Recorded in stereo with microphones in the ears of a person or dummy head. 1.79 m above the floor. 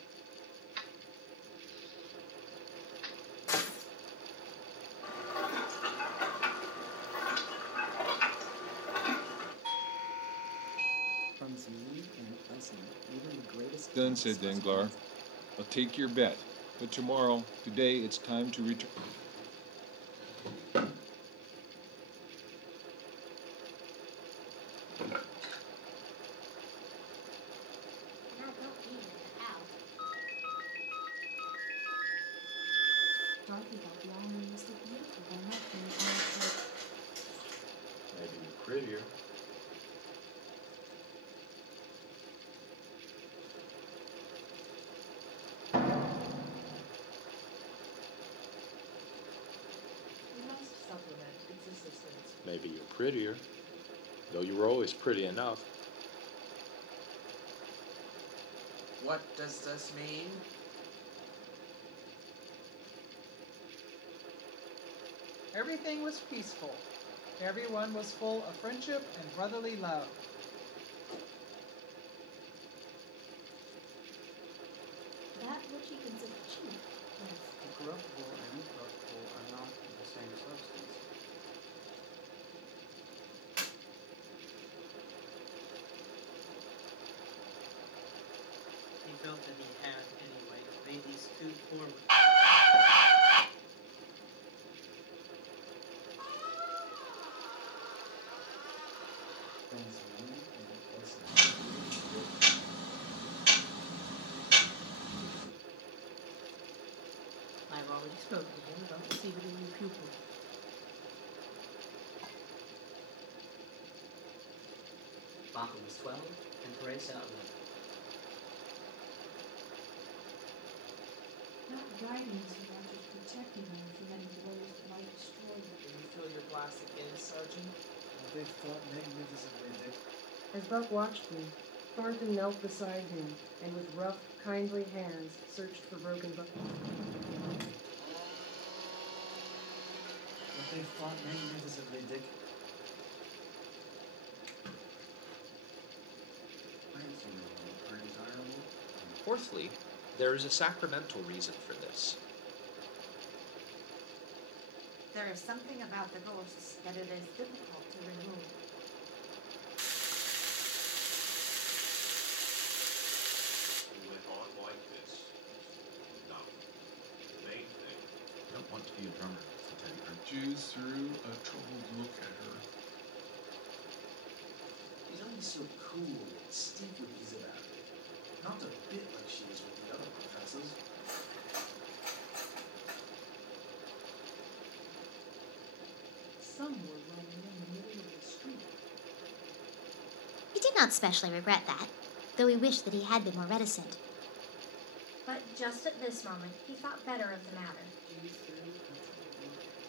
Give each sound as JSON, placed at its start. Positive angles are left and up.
{"t": 0.8, "sound": "keys jangling", "side_deg": -55, "distance_m": 2.0}
{"t": 3.5, "sound": "a gunshot", "side_deg": 20, "distance_m": 1.0}
{"t": 5.0, "sound": "dishes clattering", "side_deg": 10, "distance_m": 2.5}
{"t": 9.6, "sound": "a doorbell", "side_deg": -35, "distance_m": 2.5}
{"t": 11.4, "sound": "a man speaking", "side_deg": -90, "distance_m": 0.8}
{"t": 13.9, "sound": "a man speaking", "side_deg": -45, "distance_m": 0.6}
{"t": 19.0, "sound": "a drawer", "side_deg": -55, "distance_m": 1.8}
{"t": 25.4, "sound": "cutlery clinking", "side_deg": -70, "distance_m": 3.5}
{"t": 28.3, "sound": "a woman speaking", "side_deg": -55, "distance_m": 3.5}
{"t": 30.0, "sound": "a ringtone", "side_deg": 15, "distance_m": 1.4}
{"t": 31.6, "sound": "a flute", "side_deg": -75, "distance_m": 0.8}
{"t": 33.5, "sound": "a woman speaking", "side_deg": -60, "distance_m": 1.8}
{"t": 35.5, "sound": "cutlery clinking", "side_deg": -70, "distance_m": 3.0}
{"t": 38.1, "sound": "a man speaking", "side_deg": -5, "distance_m": 2.5}
{"t": 45.7, "sound": "a door slam", "side_deg": -40, "distance_m": 4.0}
{"t": 50.3, "sound": "a woman speaking", "side_deg": -25, "distance_m": 3.0}
{"t": 52.4, "sound": "a man speaking", "side_deg": 30, "distance_m": 0.8}
{"t": 59.0, "sound": "a woman speaking", "side_deg": -65, "distance_m": 2.0}
{"t": 65.5, "sound": "a woman speaking", "side_deg": 20, "distance_m": 1.0}
{"t": 71.1, "sound": "a whoosh", "side_deg": 35, "distance_m": 2.0}
{"t": 75.3, "sound": "a woman speaking", "side_deg": -30, "distance_m": 1.8}
{"t": 77.6, "sound": "a man speaking", "side_deg": -15, "distance_m": 1.2}
{"t": 83.6, "sound": "a clap", "side_deg": -75, "distance_m": 4.5}
{"t": 89.0, "sound": "a man speaking", "side_deg": 60, "distance_m": 1.2}
{"t": 92.1, "sound": "a scream", "side_deg": -80, "distance_m": 4.0}
{"t": 96.2, "sound": "a squeak", "side_deg": -20, "distance_m": 1.7}
{"t": 99.7, "sound": "a man speaking", "side_deg": -50, "distance_m": 4.5}
{"t": 101.3, "sound": "ticking", "side_deg": -55, "distance_m": 5.5}
{"t": 107.7, "sound": "a woman speaking", "side_deg": -60, "distance_m": 1.4}
{"t": 109.1, "sound": "breaking glass", "side_deg": -65, "distance_m": 2.5}
{"t": 112.2, "sound": "a clink", "side_deg": -50, "distance_m": 5.0}
{"t": 115.5, "sound": "a man speaking", "side_deg": 20, "distance_m": 2.5}
{"t": 121.7, "sound": "a woman speaking", "side_deg": -60, "distance_m": 3.0}
{"t": 125.8, "sound": "a woman speaking", "side_deg": 30, "distance_m": 2.0}
{"t": 128.2, "sound": "a man speaking", "side_deg": -30, "distance_m": 2.0}
{"t": 130.5, "sound": "a woman speaking", "side_deg": -5, "distance_m": 1.9}
{"t": 136.5, "sound": "a bell", "side_deg": -10, "distance_m": 1.6}
{"t": 137.8, "sound": "a blender", "side_deg": -55, "distance_m": 5.0}
{"t": 140.5, "sound": "a man speaking", "side_deg": -10, "distance_m": 2.5}
{"t": 144.5, "sound": "a splash", "side_deg": -75, "distance_m": 2.0}
{"t": 146.9, "sound": "a man speaking", "side_deg": -80, "distance_m": 2.5}
{"t": 149.3, "sound": "a man speaking", "side_deg": 35, "distance_m": 0.9}
{"t": 155.1, "sound": "a woman speaking", "side_deg": -50, "distance_m": 2.0}
{"t": 159.8, "sound": "frying", "side_deg": -60, "distance_m": 0.9}
{"t": 163.9, "sound": "a man speaking", "side_deg": -50, "distance_m": 4.5}
{"t": 168.5, "sound": "a man speaking", "side_deg": -80, "distance_m": 3.0}
{"t": 170.3, "sound": "a man speaking", "side_deg": -60, "distance_m": 2.0}
{"t": 175.1, "sound": "a man speaking", "side_deg": -60, "distance_m": 5.0}
{"t": 181.0, "sound": "cutlery clinking", "side_deg": -40, "distance_m": 3.5}
{"t": 186.4, "sound": "a woman speaking", "side_deg": -10, "distance_m": 1.1}
{"t": 190.6, "sound": "a woman speaking", "side_deg": 75, "distance_m": 0.7}
{"t": 195.3, "sound": "a woman speaking", "side_deg": 15, "distance_m": 1.9}
{"t": 198.1, "sound": "a man speaking", "side_deg": -80, "distance_m": 2.5}